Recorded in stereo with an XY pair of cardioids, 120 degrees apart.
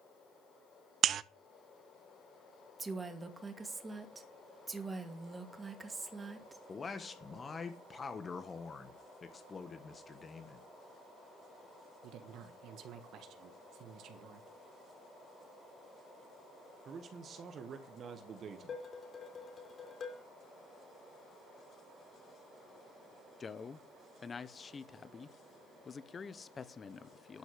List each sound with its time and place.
1.0 s a buzzer: 55° right, 0.6 m
2.8 s a woman speaking: 20° right, 2 m
6.7 s a man speaking: 25° left, 1.4 m
12.0 s a woman speaking: 65° right, 1.7 m
16.9 s a man speaking: 50° right, 1.7 m
18.7 s dishes clattering: 35° left, 3 m
23.4 s a man speaking: 25° left, 1.1 m